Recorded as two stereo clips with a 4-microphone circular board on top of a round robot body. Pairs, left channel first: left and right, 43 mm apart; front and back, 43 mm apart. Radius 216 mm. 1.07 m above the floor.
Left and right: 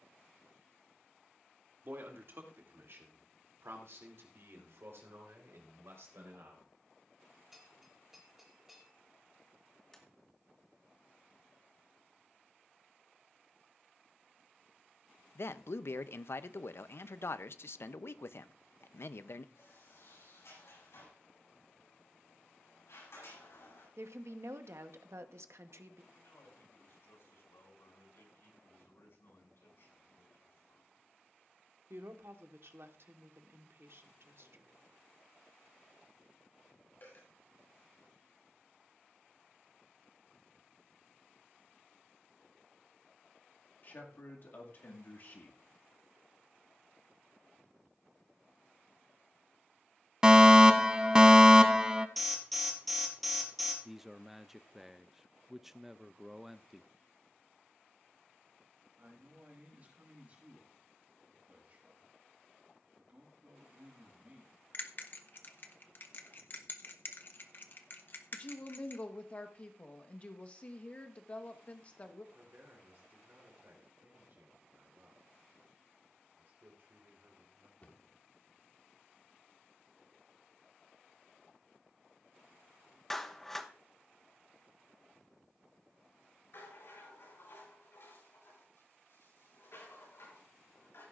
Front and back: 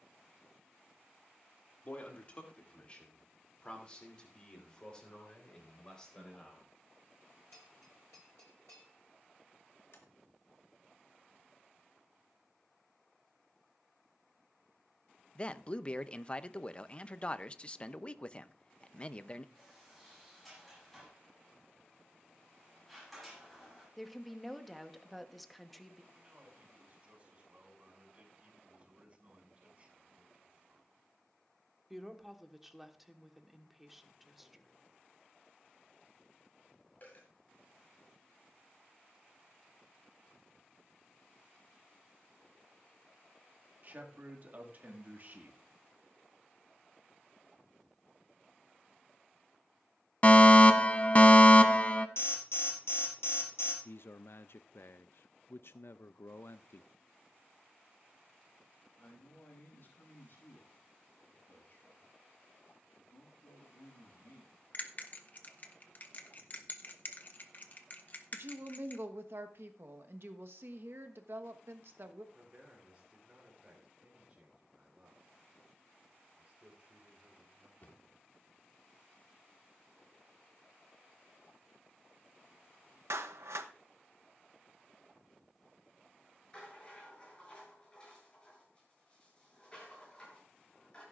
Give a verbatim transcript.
Moya undertook the commission, promising to be in Frosinone in less than an hour. Then Bluebeard invited the widow and her daughters to spend a week with him, and many of their... There can be no doubt about this country being... No, I think it was just as well that it did keep his original intention with Catherine. Fyodor Pavlovich left him with an impatient gesture. Shepherd of tender sheep. These are magic bags, which never grow empty. I know Ayin is coming too, replied Shara, but don't go in with me. But you will mingle with our people, and you will see here developments that will... The Baroness did not effect any change in my love. I still treated her with my dignity.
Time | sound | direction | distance
1.8 | a man speaking | 55° right | 2 m
7.5 | a bell | 10° right | 0.9 m
9.9 | tapping | 10° left | 1.7 m
15.3 | a man speaking | 65° left | 0.7 m
19.6 | a sliding door | 85° left | 7.5 m
24.0 | a woman speaking | 90° right | 1.1 m
26.1 | a man speaking | 120° left | 6 m
31.9 | a woman speaking | 95° right | 1.4 m
37.0 | a dropped coin | 50° left | 7.5 m
43.8 | a man speaking | 135° left | 1.9 m
50.2 | a fire alarm | 30° right | 1.4 m
52.2 | an alarm | straight ahead | 4 m
53.8 | a man speaking | 5° right | 0.5 m
59.0 | a man speaking | 30° right | 6 m
64.7 | a bell | 50° left | 0.9 m
68.3 | a woman speaking | 150° left | 1.2 m
72.3 | a man speaking | 115° right | 3 m
77.8 | a cupboard door | 40° left | 1.8 m
83.1 | a clap | 175° left | 0.7 m
86.5 | a rattle | 65° left | 9.5 m